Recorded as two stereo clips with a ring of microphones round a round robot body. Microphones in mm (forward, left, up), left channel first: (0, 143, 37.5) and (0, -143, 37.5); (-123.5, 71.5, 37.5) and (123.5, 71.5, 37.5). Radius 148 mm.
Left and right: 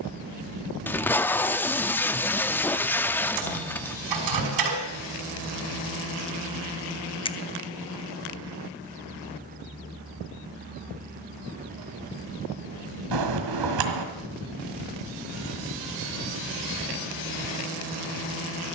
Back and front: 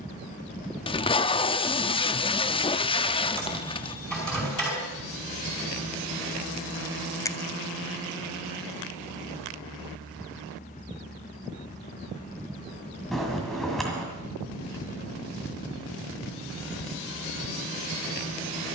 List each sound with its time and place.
0.9 s tape being pulled: 160° left, 0.5 m
3.4 s a microwave: 90° right, 5 m
7.2 s a finger snap: 125° left, 0.5 m
13.1 s a bell: 90° right, 1.7 m